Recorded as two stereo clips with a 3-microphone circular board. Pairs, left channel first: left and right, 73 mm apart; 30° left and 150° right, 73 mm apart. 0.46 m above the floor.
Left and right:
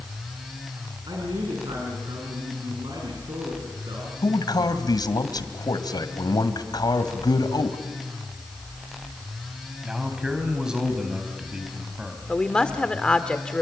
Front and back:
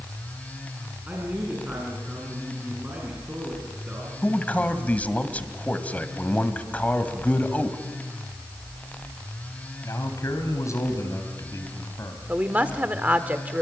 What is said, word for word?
Who would carve these lumps of quartzite when one could carve good oak? Now Kieran was old enough to be confirmed. But we must have an object to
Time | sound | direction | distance
1.1 | a man speaking | 80° right | 5.5 m
4.2 | a man speaking | 100° left | 2 m
9.8 | a man speaking | 10° right | 3.5 m
12.3 | a woman speaking | 155° left | 1.5 m